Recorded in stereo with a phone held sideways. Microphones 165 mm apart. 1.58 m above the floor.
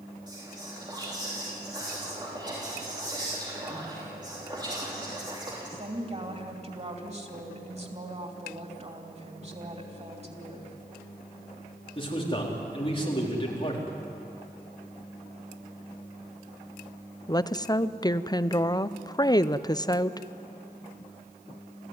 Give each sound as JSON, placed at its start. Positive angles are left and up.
{"t": 0.3, "sound": "whispering", "side_deg": -25, "distance_m": 3.0}
{"t": 5.8, "sound": "a woman speaking", "side_deg": -40, "distance_m": 3.0}
{"t": 11.9, "sound": "a man speaking", "side_deg": 30, "distance_m": 4.0}
{"t": 17.3, "sound": "a woman speaking", "side_deg": 25, "distance_m": 0.6}